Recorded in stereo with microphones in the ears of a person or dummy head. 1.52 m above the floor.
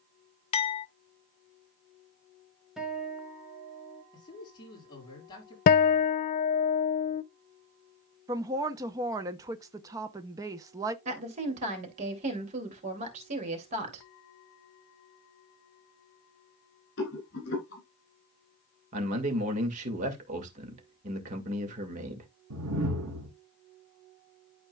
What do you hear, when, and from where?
0.5 s a clink: 25° left (ahead or behind), 0.6 m
2.8 s a guitar: 5° right (ahead or behind), 2.5 m
4.1 s a man speaking: 25° left (ahead or behind), 5.5 m
5.7 s a guitar: 50° left (ahead or behind), 0.6 m
8.3 s a woman speaking: 20° right (ahead or behind), 0.7 m
11.1 s a woman speaking: 40° right (ahead or behind), 2.5 m
17.0 s a rattle: 55° left (ahead or behind), 7 m
18.9 s a man speaking: 45° right (ahead or behind), 2 m
22.5 s a whoosh: 85° right, 2.5 m